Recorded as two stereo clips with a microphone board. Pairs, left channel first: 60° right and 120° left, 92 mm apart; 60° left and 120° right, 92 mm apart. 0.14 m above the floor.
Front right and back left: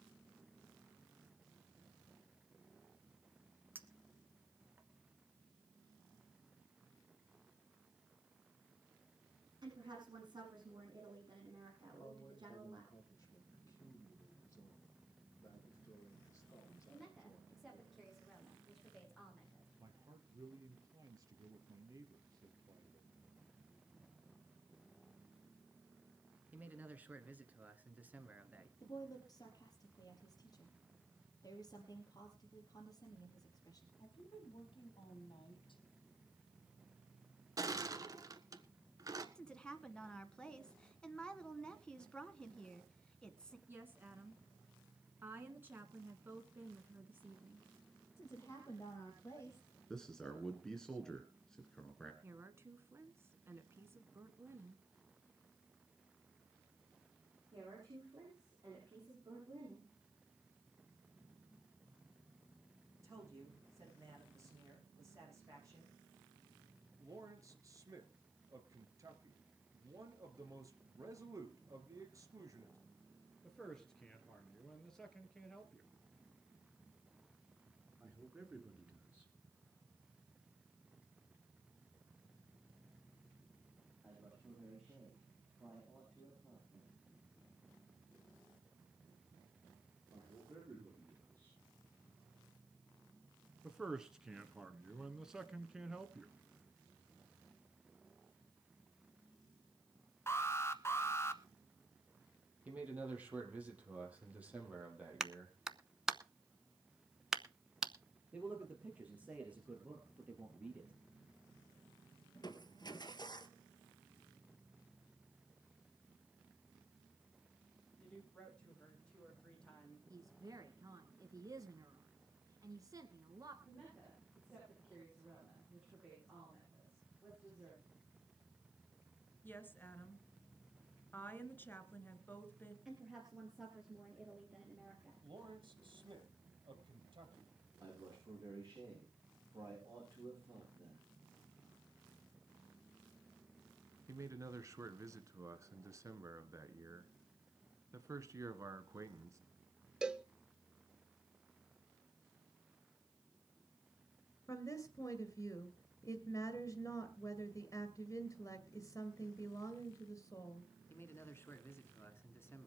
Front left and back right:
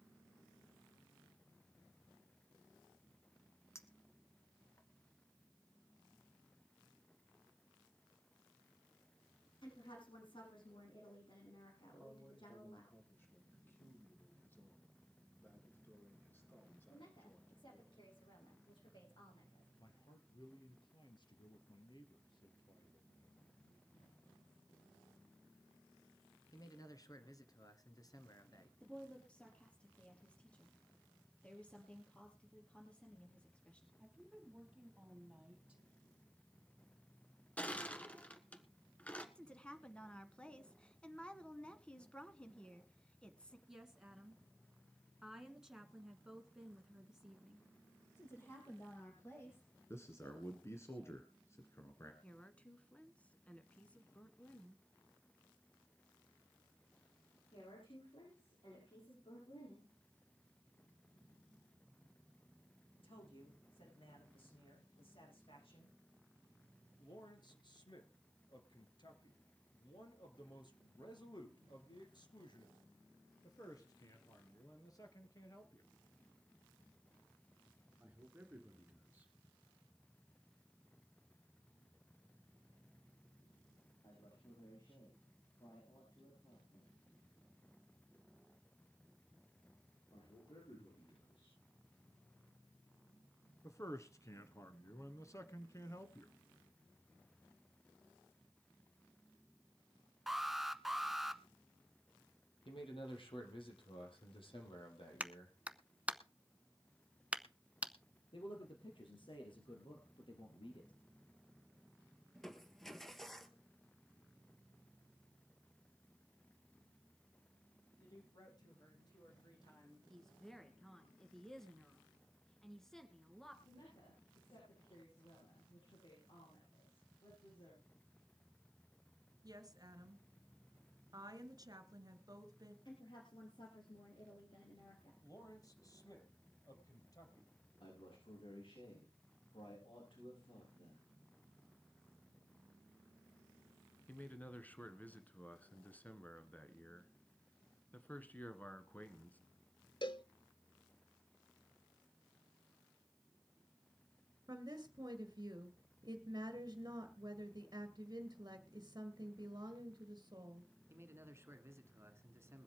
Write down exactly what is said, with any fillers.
And perhaps one suffers more in Italy than in America, well, the general level. In Mecca, except with curious aroma, which pervades all Mecca. My heart really inclines to go with my neighbor, said Clive. He made another short visit to us in December of that year. The boy looked sarcastically at his teacher. There was something positively condescending in his expression. Have you been working all night? Since it happened on our place, and my little nephews brought him here. It's... Yes, Adam. I and the chaplain have both been with her this evening. Since it happened on our place... This is our would-be soldier, said Colonel Pratt. Here are two flints and a piece of burnt linen. Here are two flints and a piece of burnt linen. Told you, said the man with the sneer, with satisfaction. Lawrence Smith of Kentucky, one of the most resolute of the exclusionists. The first can't harm you, and the second can't help you. I hope everybody does. I got so very ashamed, for I ought to have taught them. I hope everybody does. The first can't harm you, and the second can't help you. He made another short visit to us in December of that year. They will look at the pictures and say it is a good book, but they won't read it. The Duke wrote to her two or three times. He's very kind, if he is an earl. And he sent me a lot to Mecca, except the curious aroma, which pervades all Meccas. What's reserved? Yes, Adam. I and the chaplain have both been... And perhaps one suffers more in Italy than in America. Lawrence Smith of Kentucky. I blush for very shame, for I ought to have thought that. He made another short visit to us in December of that year, the first year of our acquaintance. From this point of view, it matters not whether the active intellect is something belonging to the soul. He made another short visit to us in December.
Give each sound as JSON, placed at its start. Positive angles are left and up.
{"t": 3.8, "sound": "a clink", "azimuth_deg": 75, "distance_m": 1.2}
{"t": 9.6, "sound": "a woman speaking", "azimuth_deg": 85, "distance_m": 7.0}
{"t": 11.9, "sound": "a man speaking", "azimuth_deg": -10, "distance_m": 4.0}
{"t": 16.9, "sound": "a woman speaking", "azimuth_deg": 35, "distance_m": 6.5}
{"t": 19.8, "sound": "a man speaking", "azimuth_deg": 80, "distance_m": 2.0}
{"t": 26.5, "sound": "a man speaking", "azimuth_deg": 55, "distance_m": 1.6}
{"t": 28.8, "sound": "a woman speaking", "azimuth_deg": -15, "distance_m": 4.0}
{"t": 34.0, "sound": "a woman speaking", "azimuth_deg": -40, "distance_m": 3.5}
{"t": 37.6, "sound": "crushing", "azimuth_deg": 125, "distance_m": 1.3}
{"t": 39.4, "sound": "a woman speaking", "azimuth_deg": 0, "distance_m": 1.2}
{"t": 43.7, "sound": "a woman speaking", "azimuth_deg": 160, "distance_m": 1.3}
{"t": 48.2, "sound": "a woman speaking", "azimuth_deg": 0, "distance_m": 4.5}
{"t": 49.9, "sound": "a man speaking", "azimuth_deg": 20, "distance_m": 1.7}
{"t": 52.2, "sound": "a woman speaking", "azimuth_deg": 115, "distance_m": 1.3}
{"t": 57.5, "sound": "a woman speaking", "azimuth_deg": 70, "distance_m": 8.5}
{"t": 63.0, "sound": "a man speaking", "azimuth_deg": 65, "distance_m": 9.0}
{"t": 67.0, "sound": "a man speaking", "azimuth_deg": 75, "distance_m": 3.0}
{"t": 73.4, "sound": "a man speaking", "azimuth_deg": 20, "distance_m": 3.0}
{"t": 78.0, "sound": "a man speaking", "azimuth_deg": -175, "distance_m": 1.9}
{"t": 84.0, "sound": "a man speaking", "azimuth_deg": 35, "distance_m": 8.5}
{"t": 90.1, "sound": "a man speaking", "azimuth_deg": 70, "distance_m": 9.5}
{"t": 93.6, "sound": "a man speaking", "azimuth_deg": 40, "distance_m": 1.4}
{"t": 100.3, "sound": "an alarm", "azimuth_deg": -35, "distance_m": 1.0}
{"t": 102.7, "sound": "a man speaking", "azimuth_deg": 45, "distance_m": 4.0}
{"t": 105.2, "sound": "a clap", "azimuth_deg": -165, "distance_m": 0.9}
{"t": 108.3, "sound": "a man speaking", "azimuth_deg": 45, "distance_m": 3.0}
{"t": 112.3, "sound": "crushing", "azimuth_deg": -30, "distance_m": 1.5}
{"t": 118.0, "sound": "a man speaking", "azimuth_deg": 20, "distance_m": 5.5}
{"t": 120.1, "sound": "a woman speaking", "azimuth_deg": 145, "distance_m": 1.7}
{"t": 123.6, "sound": "a woman speaking", "azimuth_deg": 45, "distance_m": 9.5}
{"t": 129.4, "sound": "a woman speaking", "azimuth_deg": -120, "distance_m": 1.6}
{"t": 132.8, "sound": "a woman speaking", "azimuth_deg": 35, "distance_m": 2.5}
{"t": 135.2, "sound": "a man speaking", "azimuth_deg": 105, "distance_m": 4.5}
{"t": 137.8, "sound": "a man speaking", "azimuth_deg": 65, "distance_m": 9.5}
{"t": 144.1, "sound": "a man speaking", "azimuth_deg": 115, "distance_m": 1.4}
{"t": 150.0, "sound": "a cowbell", "azimuth_deg": 40, "distance_m": 0.6}
{"t": 154.5, "sound": "a woman speaking", "azimuth_deg": -95, "distance_m": 1.6}
{"t": 160.9, "sound": "a man speaking", "azimuth_deg": -95, "distance_m": 1.5}